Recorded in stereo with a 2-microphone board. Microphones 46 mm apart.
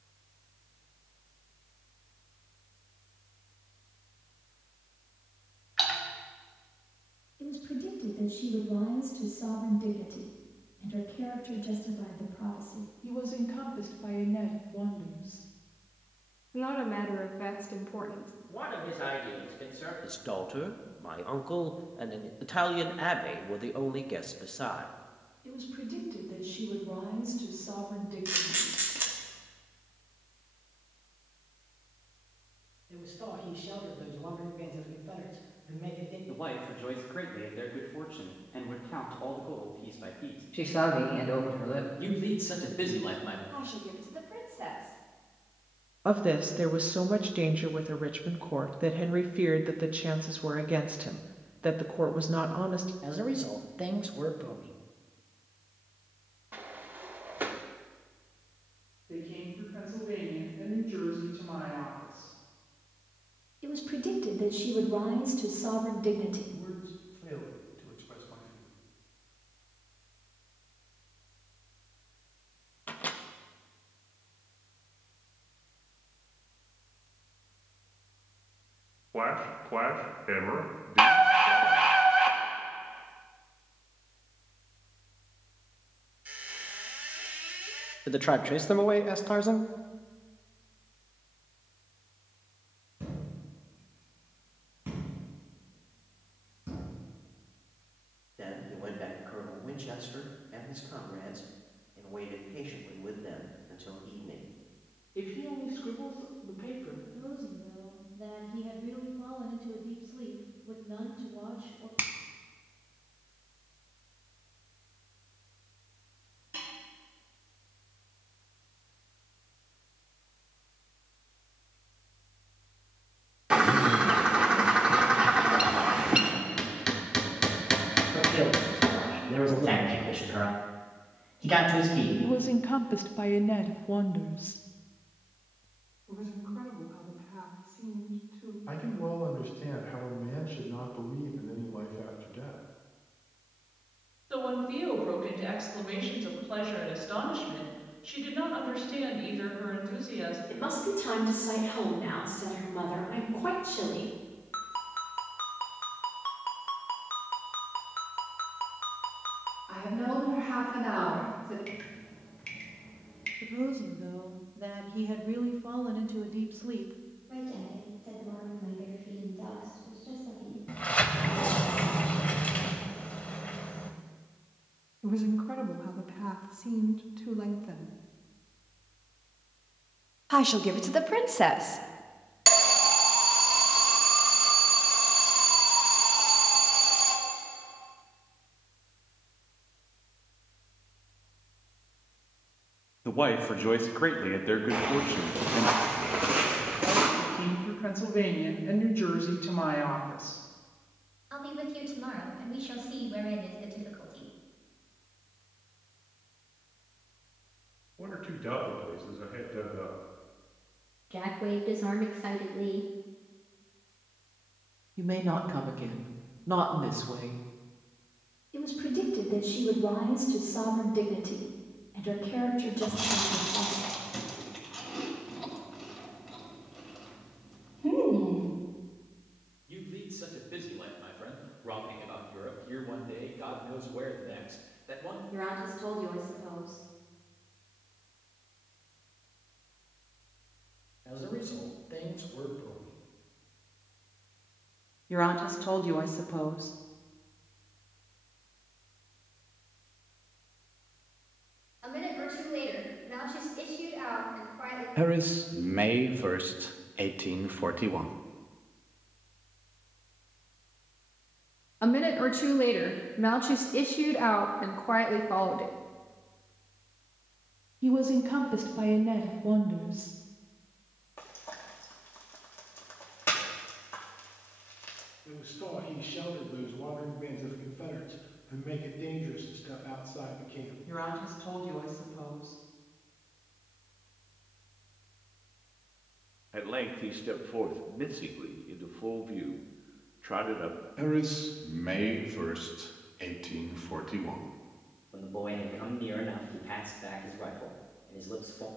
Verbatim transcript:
It was predicted that she would rise to sovereign dignity, and her character justified the prophecy. He was encompassed by a net of wonders. Not a matter of vast importance. One of his ideas concerned his daughter, my uncle, and an Italian abbe were the only guests beside. It was predicted that she would rise to sovereign dignity. It was thought he sheltered those wandering bands of Confederates who make a dig. The wife rejoiced greatly at their good fortune, and would count all the gold piece by piece. She saw me and opened her lip. You lead such a busy life, my lord. I shall give it to the princess. Of this there was so much danger with a Richmond court that Henry feared that the chances were against him, that the court was not honest. As a result, things were booming. They came through Pennsylvania and New Jersey to my office. It was predicted that she would rise to sovereign dignity. Words fail me to express my feeling. Flash, Clash, Hammer, D. Did the tribe chase them away? Asked Tarzan. Then he went back to Colonel Winchester and his comrades and waited patiently with them until evening. If he only scribbles the paper. Supposing, though, that he had really fallen into a deep sleep with none to watch or... There was a leg kick that shook her up. He got to his feet. He was encompassed by a net of wonders. It was incredible how the path seemed to... I can well understand how a man should not believe in any life after death. So when Theo broke into exclamations of pleasure and astonishment, she did not understand either her enthusiasm... It must be time to sight home now, said her mother. I'm quite chilly. I have known her half an hour, said... Supposing, though, that he had really fallen into a deep sleep. My jacket, said Mark, knowing the graffiti dust was just like it used. It was incredible how the path seemed to lengthen. I shall give it to the princess. The wife rejoiced greatly at their good fortune, and they came through Pennsylvania and New Jersey to my office. I'll be with you tomorrow, and we shall see wherein is the difficulty. One or two doubtful places I had dug up. Jack waved his arm excitedly. You may not come again. Not in this way. It was predicted that she would rise to sovereign dignity, and her character justified the prophecy. Hmm. You lead such a busy life, my friend, romping about Europe, here one day, God knows where the next, that one... Your aunt has told you, I suppose. As a result, things were booming. Your aunt has told you, I suppose. A minute or two later, Malchus issued out and quietly... Paris, May first, eighteen forty-one. A minute or two later, Malchus issued out and quietly followed it. He was encompassed by a net of wonders. It was thought he sheltered those wandering bands of Confederates who make it dangerous to step outside the camp. Your aunt has told you, I suppose. At length he stepped forth mincingly into full view, trotted up. Paris, May first, eighteen forty-one. When the boy had come near enough, he passed back his rifle, and his lips formed.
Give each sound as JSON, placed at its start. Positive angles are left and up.
{"t": 5.8, "sound": "a splash", "side_deg": 0, "distance_m": 1.7}
{"t": 7.4, "sound": "a woman speaking", "side_deg": 70, "distance_m": 4.5}
{"t": 13.0, "sound": "a woman speaking", "side_deg": 60, "distance_m": 2.0}
{"t": 16.5, "sound": "a woman speaking", "side_deg": 45, "distance_m": 1.0}
{"t": 18.5, "sound": "a man speaking", "side_deg": 45, "distance_m": 3.0}
{"t": 20.0, "sound": "a man speaking", "side_deg": 15, "distance_m": 0.7}
{"t": 25.4, "sound": "a woman speaking", "side_deg": -75, "distance_m": 3.0}
{"t": 28.2, "sound": "a camera shutter", "side_deg": -55, "distance_m": 1.2}
{"t": 32.9, "sound": "a man speaking", "side_deg": -75, "distance_m": 4.0}
{"t": 36.3, "sound": "a man speaking", "side_deg": 45, "distance_m": 1.1}
{"t": 40.5, "sound": "a man speaking", "side_deg": 45, "distance_m": 1.3}
{"t": 42.0, "sound": "a man speaking", "side_deg": 70, "distance_m": 2.0}
{"t": 43.5, "sound": "a woman speaking", "side_deg": -70, "distance_m": 3.0}
{"t": 46.0, "sound": "a woman speaking", "side_deg": -30, "distance_m": 0.6}
{"t": 53.0, "sound": "a man speaking", "side_deg": -30, "distance_m": 0.9}
{"t": 56.5, "sound": "a sliding door", "side_deg": -50, "distance_m": 0.6}
{"t": 59.1, "sound": "a woman speaking", "side_deg": -80, "distance_m": 5.0}
{"t": 63.6, "sound": "a woman speaking", "side_deg": -50, "distance_m": 1.7}
{"t": 66.5, "sound": "a man speaking", "side_deg": 50, "distance_m": 4.0}
{"t": 72.9, "sound": "a microwave", "side_deg": 40, "distance_m": 0.5}
{"t": 79.1, "sound": "a man speaking", "side_deg": -40, "distance_m": 1.1}
{"t": 81.0, "sound": "a scream", "side_deg": -15, "distance_m": 1.6}
{"t": 86.2, "sound": "a squeak", "side_deg": -40, "distance_m": 0.7}
{"t": 88.1, "sound": "a man speaking", "side_deg": 30, "distance_m": 0.6}
{"t": 93.0, "sound": "a thud", "side_deg": -70, "distance_m": 4.0}
{"t": 98.4, "sound": "a man speaking", "side_deg": -35, "distance_m": 3.5}
{"t": 105.2, "sound": "a woman speaking", "side_deg": 60, "distance_m": 2.0}
{"t": 107.1, "sound": "a woman speaking", "side_deg": -50, "distance_m": 1.7}
{"t": 112.0, "sound": "a finger snap", "side_deg": -50, "distance_m": 0.6}
{"t": 116.5, "sound": "a snare drum", "side_deg": -65, "distance_m": 5.0}
{"t": 123.5, "sound": "a bird", "side_deg": -20, "distance_m": 0.9}
{"t": 126.6, "sound": "hammering", "side_deg": 15, "distance_m": 1.0}
{"t": 128.1, "sound": "a man speaking", "side_deg": -10, "distance_m": 3.5}
{"t": 129.5, "sound": "a man speaking", "side_deg": -15, "distance_m": 3.5}
{"t": 132.2, "sound": "a woman speaking", "side_deg": 50, "distance_m": 0.6}
{"t": 136.1, "sound": "a woman speaking", "side_deg": -70, "distance_m": 3.5}
{"t": 138.7, "sound": "a man speaking", "side_deg": 65, "distance_m": 2.5}
{"t": 144.3, "sound": "a woman speaking", "side_deg": -25, "distance_m": 4.5}
{"t": 150.5, "sound": "a woman speaking", "side_deg": 50, "distance_m": 4.0}
{"t": 154.5, "sound": "a ringtone", "side_deg": 65, "distance_m": 0.8}
{"t": 159.7, "sound": "a woman speaking", "side_deg": -25, "distance_m": 2.5}
{"t": 161.7, "sound": "dripping", "side_deg": 20, "distance_m": 1.8}
{"t": 163.4, "sound": "a woman speaking", "side_deg": -60, "distance_m": 0.9}
{"t": 167.3, "sound": "a woman speaking", "side_deg": -25, "distance_m": 4.0}
{"t": 170.7, "sound": "a sliding door", "side_deg": 35, "distance_m": 0.7}
{"t": 175.0, "sound": "a woman speaking", "side_deg": -15, "distance_m": 1.1}
{"t": 180.3, "sound": "a woman speaking", "side_deg": 0, "distance_m": 0.6}
{"t": 182.5, "sound": "an alarm", "side_deg": 0, "distance_m": 1.2}
{"t": 193.1, "sound": "a man speaking", "side_deg": 55, "distance_m": 0.9}
{"t": 194.7, "sound": "footsteps", "side_deg": -25, "distance_m": 1.1}
{"t": 197.2, "sound": "a woman speaking", "side_deg": 60, "distance_m": 1.6}
{"t": 201.3, "sound": "a woman speaking", "side_deg": -30, "distance_m": 4.5}
{"t": 208.0, "sound": "a man speaking", "side_deg": -15, "distance_m": 3.5}
{"t": 211.1, "sound": "a woman speaking", "side_deg": -45, "distance_m": 1.3}
{"t": 215.0, "sound": "a woman speaking", "side_deg": -65, "distance_m": 1.1}
{"t": 218.5, "sound": "a woman speaking", "side_deg": 70, "distance_m": 1.9}
{"t": 222.8, "sound": "chewing", "side_deg": 0, "distance_m": 2.0}
{"t": 229.7, "sound": "a man speaking", "side_deg": -80, "distance_m": 2.5}
{"t": 235.3, "sound": "a woman speaking", "side_deg": -50, "distance_m": 1.8}
{"t": 241.1, "sound": "a man speaking", "side_deg": 75, "distance_m": 2.5}
{"t": 245.1, "sound": "a woman speaking", "side_deg": 50, "distance_m": 0.9}
{"t": 251.8, "sound": "a woman speaking", "side_deg": -40, "distance_m": 4.0}
{"t": 255.0, "sound": "a man speaking", "side_deg": -50, "distance_m": 0.6}
{"t": 261.8, "sound": "a woman speaking", "side_deg": 55, "distance_m": 0.5}
{"t": 267.8, "sound": "a woman speaking", "side_deg": -50, "distance_m": 0.8}
{"t": 271.2, "sound": "frying", "side_deg": 70, "distance_m": 1.4}
{"t": 275.2, "sound": "a man speaking", "side_deg": 50, "distance_m": 2.5}
{"t": 280.9, "sound": "a woman speaking", "side_deg": 50, "distance_m": 4.0}
{"t": 286.5, "sound": "a man speaking", "side_deg": -35, "distance_m": 1.0}
{"t": 291.0, "sound": "a man speaking", "side_deg": -15, "distance_m": 1.5}
{"t": 295.1, "sound": "a man speaking", "side_deg": 45, "distance_m": 3.5}